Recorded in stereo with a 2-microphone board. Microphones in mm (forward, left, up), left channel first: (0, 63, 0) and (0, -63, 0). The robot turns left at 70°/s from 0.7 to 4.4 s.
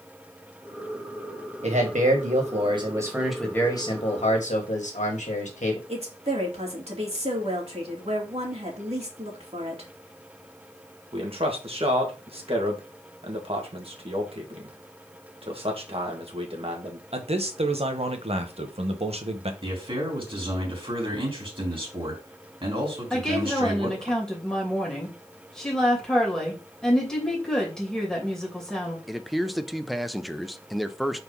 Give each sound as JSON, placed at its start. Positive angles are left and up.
{"t": 1.6, "sound": "a man speaking", "azimuth_deg": -60, "distance_m": 1.7}
{"t": 5.9, "sound": "a woman speaking", "side_deg": -55, "distance_m": 2.5}
{"t": 11.1, "sound": "a man speaking", "side_deg": -50, "distance_m": 1.9}
{"t": 17.1, "sound": "a man speaking", "side_deg": -55, "distance_m": 1.2}
{"t": 19.6, "sound": "a man speaking", "side_deg": -45, "distance_m": 3.5}
{"t": 23.1, "sound": "a woman speaking", "side_deg": 5, "distance_m": 3.0}
{"t": 29.1, "sound": "a man speaking", "side_deg": 0, "distance_m": 0.6}